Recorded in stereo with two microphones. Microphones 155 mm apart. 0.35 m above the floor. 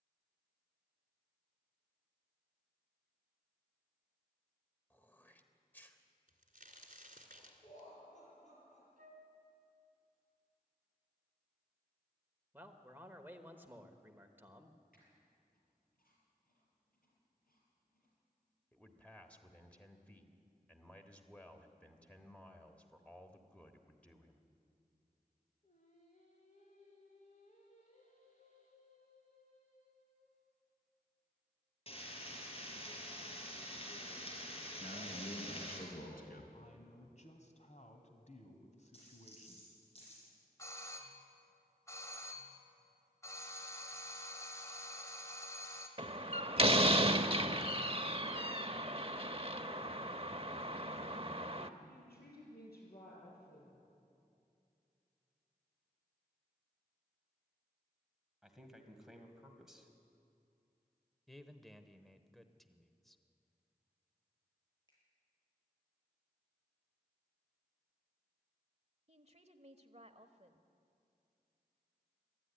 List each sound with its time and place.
4.9 s throat clearing: 15° left (ahead or behind), 1.3 m
6.3 s a crack: 55° right (ahead or behind), 2 m
7.6 s laughter: 50° left (ahead or behind), 8 m
9.0 s a flute: 55° right (ahead or behind), 3 m
12.5 s a man speaking: 15° right (ahead or behind), 1.3 m
14.9 s a squeak: 70° left (ahead or behind), 5.5 m
18.7 s a man speaking: 10° left (ahead or behind), 1.4 m
25.6 s singing: 55° left (ahead or behind), 5 m
31.9 s frying: 40° left (ahead or behind), 4 m
34.8 s a man speaking: 65° left (ahead or behind), 3.5 m
36.5 s a man speaking: 50° left (ahead or behind), 3 m
38.9 s a dropped coin: 40° left (ahead or behind), 7 m
40.6 s a doorbell: 20° left (ahead or behind), 1.9 m
46.0 s a door slam: 35° right (ahead or behind), 0.8 m
51.9 s a woman speaking: 85° left, 7.5 m
58.4 s a man speaking: 5° right (ahead or behind), 2.5 m
61.3 s a man speaking: centre (ahead or behind), 1.0 m
64.9 s a finger snap: 30° left (ahead or behind), 7.5 m
69.1 s a woman speaking: 45° right (ahead or behind), 1.2 m